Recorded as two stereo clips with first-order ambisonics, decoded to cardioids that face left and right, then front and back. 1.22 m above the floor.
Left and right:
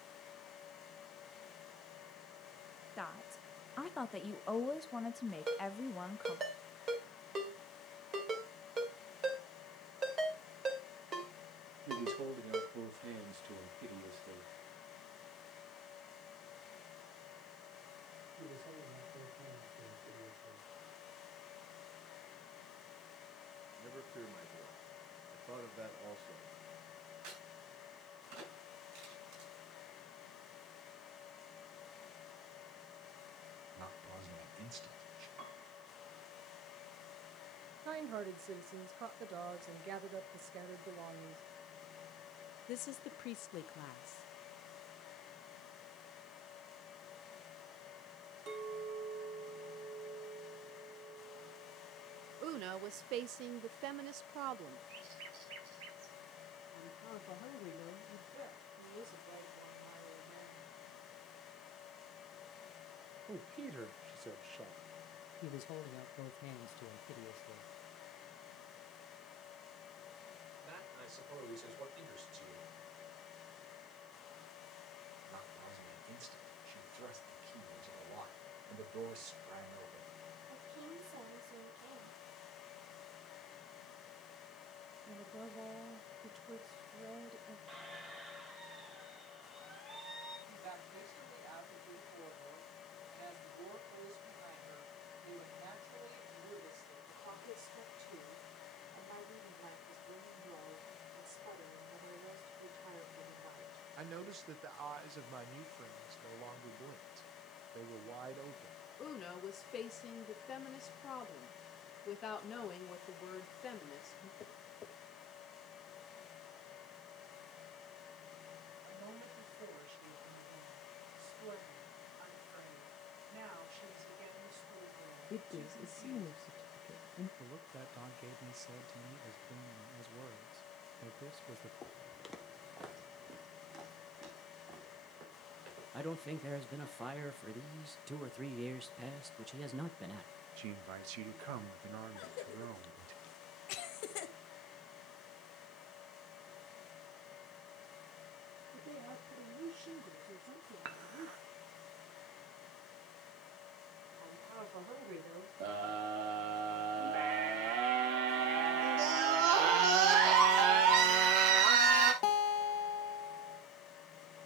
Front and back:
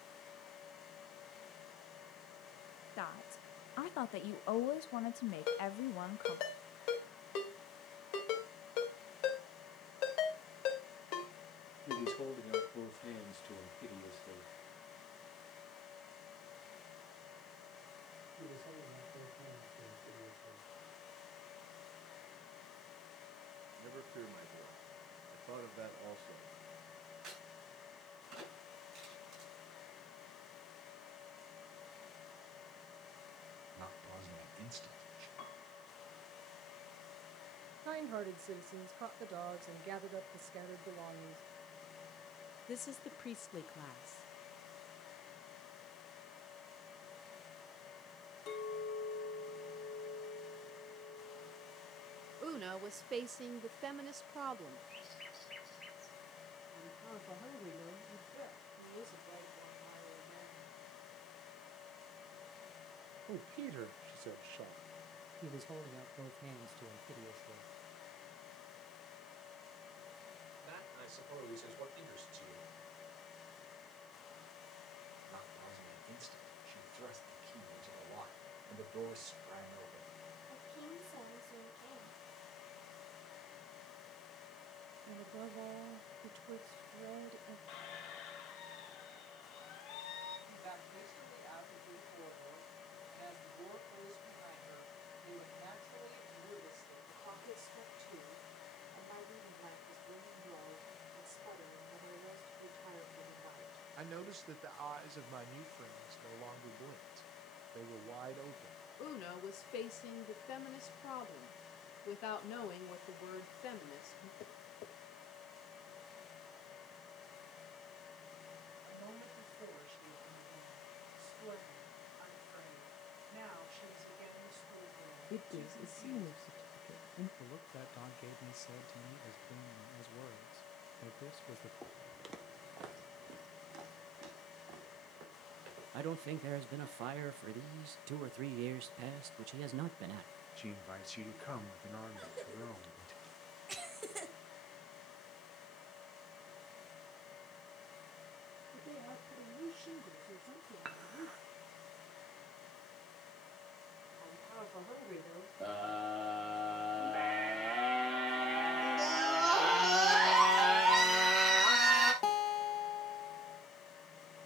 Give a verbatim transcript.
Dot, I thought that you always wanted to make everyone comfortable. He was holding out both hands to him piteously. He was holding out both hands to him piteously. Never fear, my boy. I thought of that also. Not pausing an instant. Kind-hearted citizens caught the dogs and gathered up the scattered belongings. This is the priestly class. Una was facing the feminist problem. I'm for hungry, no? You bet. He is a bright one, my old man. Oh, Peter, she said, shocked. He was holding out both hands to him piteously. That, I suppose, is what interests you. Not pausing an instant, she thrust the key into the lock, and the door sprang open. The king says you can. And above all, betwixt red and... He backed hastily out into the corridor, and as the door closed behind her, they went naturally and nervously. The clock had struck two, and my reading lamp was burning low and sputtering when I rose to retire for the night. I noticed that the eyes of my new friends no longer blinked. They were wide open. Una was facing the feminist problem, without knowing what the word feminist meant. A moment before she had been again, splendid, unafraid. Now she was again in the schoolroom. It is a seal certificate. The look that Dot gave me said to me as plainly as words that this was the... I don't think there has been a fire for these two or three years past which he has not been at. She invites you to come with an army to Rome. But they have put new shingles or something on the roof. I'm powerful hungry, though. Uh...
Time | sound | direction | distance
3.0 | a woman speaking | 10° left | 0.9 m
5.5 | a ringtone | 25° right | 2.5 m
11.9 | a man speaking | 55° right | 2.5 m
18.4 | a man speaking | 130° right | 4.5 m
23.8 | a man speaking | 155° right | 1.2 m
27.2 | a crack | 115° right | 5.5 m
33.8 | a man speaking | 135° right | 3 m
35.4 | a piano | 35° right | 2.5 m
37.9 | a woman speaking | 140° right | 0.8 m
42.7 | a woman speaking | 60° left | 0.6 m
48.5 | a clink | 40° right | 3 m
52.4 | a woman speaking | 115° right | 0.5 m
54.9 | a bird | 85° right | 3.5 m
56.7 | a woman speaking | 75° left | 1.2 m
58.3 | a woman speaking | 125° right | 7 m
63.3 | a man speaking | 165° right | 1.0 m
65.4 | a man speaking | 105° left | 1.0 m
70.6 | a man speaking | 145° right | 4 m
75.3 | a man speaking | 120° right | 4.5 m
80.5 | a woman speaking | 115° right | 7 m
85.1 | a woman speaking | 170° right | 1.7 m
87.7 | a squeak | 15° right | 2.5 m
90.5 | a woman speaking | 115° right | 8 m
97.1 | a woman speaking | 120° right | 8.5 m
104.0 | a man speaking | 130° right | 0.8 m
109.0 | a woman speaking | 25° left | 1.6 m
114.4 | tapping | 30° left | 1.0 m
118.8 | a woman speaking | 125° right | 6.5 m
125.3 | a woman speaking | 30° left | 0.8 m
127.4 | a man speaking | 25° right | 0.8 m
131.8 | footsteps | 70° left | 1.3 m
135.9 | a man speaking | 170° right | 1.0 m
140.6 | a man speaking | 80° right | 1.3 m
142.2 | a cough | 100° left | 1.2 m
148.7 | a woman speaking | 115° right | 7 m
150.8 | dishes clattering | 115° right | 1.7 m
154.2 | a woman speaking | 105° right | 4.5 m
155.6 | a scream | 90° right | 1.7 m
162.2 | a guitar | 55° left | 1.5 m